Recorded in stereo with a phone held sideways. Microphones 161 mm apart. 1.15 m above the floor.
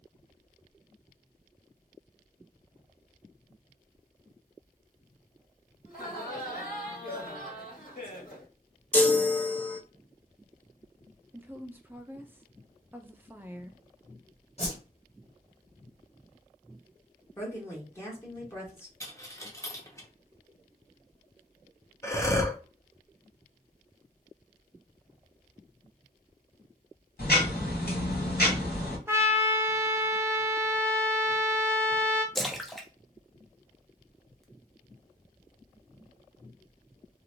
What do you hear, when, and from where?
5.8 s laughter: 65° left (ahead or behind), 1.5 m
8.9 s a chime: 10° left (ahead or behind), 0.6 m
11.3 s a woman speaking: 10° right (ahead or behind), 0.6 m
14.6 s a whoosh: 40° left (ahead or behind), 1.3 m
17.4 s a woman speaking: 15° left (ahead or behind), 1.1 m
19.0 s a dropped coin: 20° left (ahead or behind), 0.7 m
22.0 s breathing: 20° left (ahead or behind), 0.6 m
27.2 s ticking: 75° left (ahead or behind), 1.7 m
29.1 s a trumpet: 15° right (ahead or behind), 0.6 m
32.4 s a splash: centre (ahead or behind), 0.6 m